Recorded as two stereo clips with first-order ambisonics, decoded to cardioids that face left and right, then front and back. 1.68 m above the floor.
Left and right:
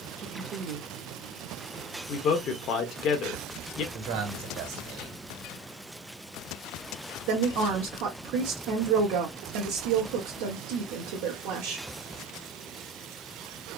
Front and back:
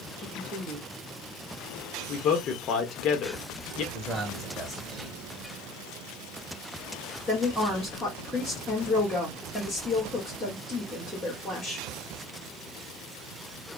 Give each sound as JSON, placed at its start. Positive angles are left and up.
{"t": 0.2, "sound": "a woman speaking", "azimuth_deg": -105, "distance_m": 1.0}
{"t": 2.1, "sound": "a man speaking", "azimuth_deg": 45, "distance_m": 0.9}
{"t": 3.9, "sound": "a man speaking", "azimuth_deg": -95, "distance_m": 1.7}
{"t": 7.3, "sound": "a woman speaking", "azimuth_deg": -90, "distance_m": 1.2}